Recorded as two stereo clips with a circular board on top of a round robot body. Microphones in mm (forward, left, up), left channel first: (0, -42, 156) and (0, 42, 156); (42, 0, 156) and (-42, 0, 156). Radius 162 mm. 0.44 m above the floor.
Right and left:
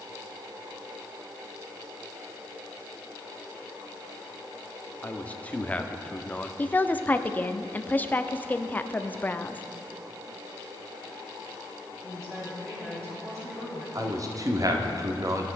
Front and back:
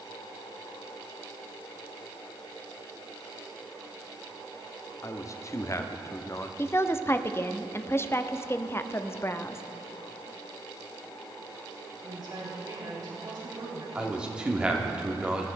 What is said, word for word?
I was too happy to acknowledge. He filled his pipe again and pushed back his skin cap from his brows. I was too happy to acknowledge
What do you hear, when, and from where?
5.0 s a man speaking: 25° right, 1.1 m
6.6 s a woman speaking: 35° right, 0.9 m
12.0 s a woman speaking: 145° left, 3.5 m
13.9 s a man speaking: 105° left, 1.8 m